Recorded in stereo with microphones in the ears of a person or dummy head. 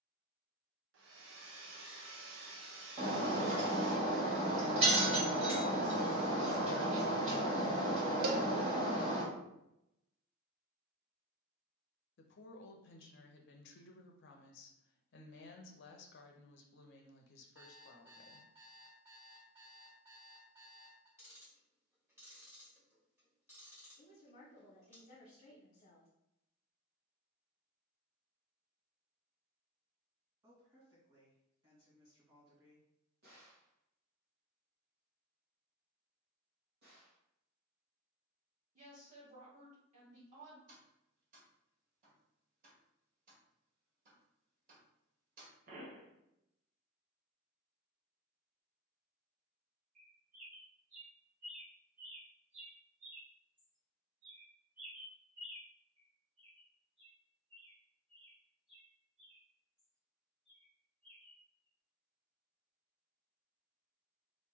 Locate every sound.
0.9 s a hair dryer: 80° right, 0.8 m
3.0 s breaking glass: 40° right (ahead or behind), 1.7 m
8.2 s a cowbell: 60° right (ahead or behind), 0.8 m
12.2 s a woman speaking: 60° left (ahead or behind), 0.8 m
17.6 s an alarm clock: 30° right (ahead or behind), 1.9 m
21.2 s ticking: 25° right (ahead or behind), 1.6 m
24.0 s a woman speaking: 45° left (ahead or behind), 1.3 m
30.4 s a woman speaking: 30° right (ahead or behind), 2 m
33.2 s a gunshot: 70° right (ahead or behind), 2.5 m
38.8 s a woman speaking: 50° right (ahead or behind), 2.5 m
40.7 s tapping: 55° right (ahead or behind), 1.7 m
45.7 s a pop: 60° right (ahead or behind), 1.5 m
50.0 s a bird: 55° right (ahead or behind), 2 m
56.0 s a bird: 45° right (ahead or behind), 1.7 m